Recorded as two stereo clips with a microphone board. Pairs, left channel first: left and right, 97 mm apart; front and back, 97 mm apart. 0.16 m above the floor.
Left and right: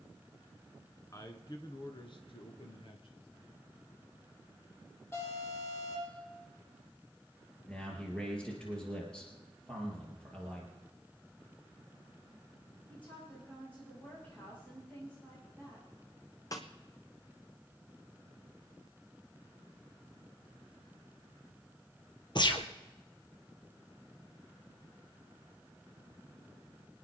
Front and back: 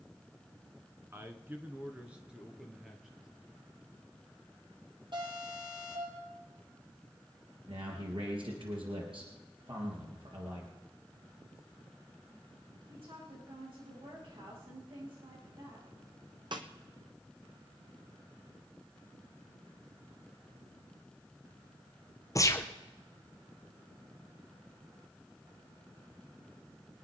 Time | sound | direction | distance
1.1 | a man speaking | 130° left | 1.5 m
5.1 | an alarm | 150° left | 8 m
7.7 | a man speaking | 170° left | 3.5 m
12.9 | a woman speaking | 165° left | 9.5 m
16.5 | a snare drum | 145° left | 1.3 m
22.4 | a gunshot | 55° left | 1.4 m